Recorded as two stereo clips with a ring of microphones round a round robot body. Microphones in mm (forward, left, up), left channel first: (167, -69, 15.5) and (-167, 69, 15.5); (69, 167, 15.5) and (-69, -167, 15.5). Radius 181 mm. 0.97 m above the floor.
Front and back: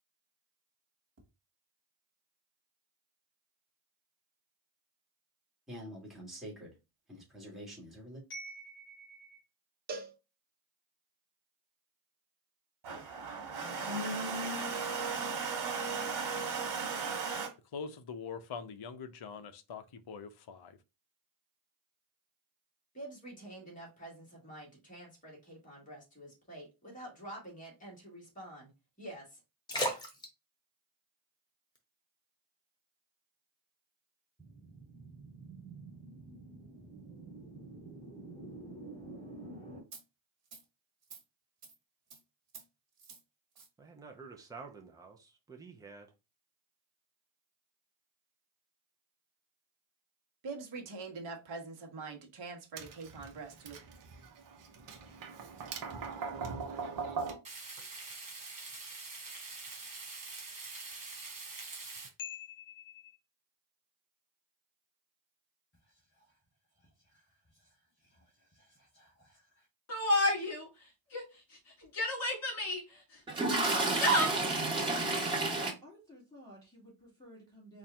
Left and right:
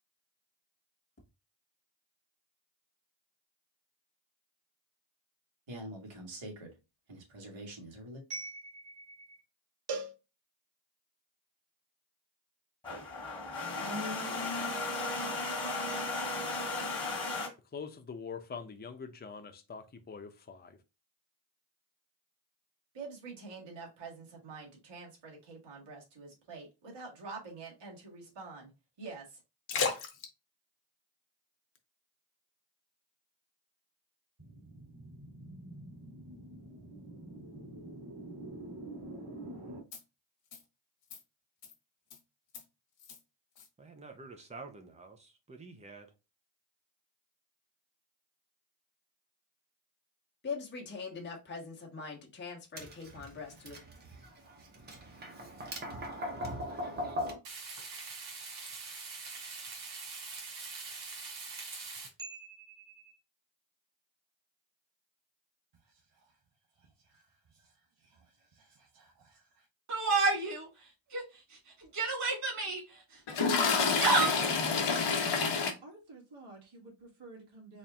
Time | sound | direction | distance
1.2 | tapping | 120° left | 1.1 m
5.7 | a man speaking | 115° right | 1.7 m
8.3 | a chime | 80° right | 1.9 m
9.9 | a cowbell | 140° right | 0.7 m
12.8 | a blender | 145° left | 1.6 m
17.6 | a man speaking | 5° left | 0.5 m
22.9 | a woman speaking | 90° right | 1.7 m
29.7 | a splash | 50° left | 0.7 m
34.4 | a whoosh | 100° right | 2.5 m
39.9 | a dropped coin | 115° left | 1.5 m
43.8 | a man speaking | 140° right | 0.6 m
50.4 | a woman speaking | 130° left | 1.2 m
52.8 | tapping | 175° right | 0.9 m
57.5 | frying | 130° right | 1.8 m
62.2 | a chime | 30° right | 0.6 m
65.7 | whispering | 85° right | 0.8 m
69.9 | a shout | 70° right | 2.5 m
73.3 | a toilet flushing | 80° left | 1.2 m
75.8 | a woman speaking | 105° right | 2 m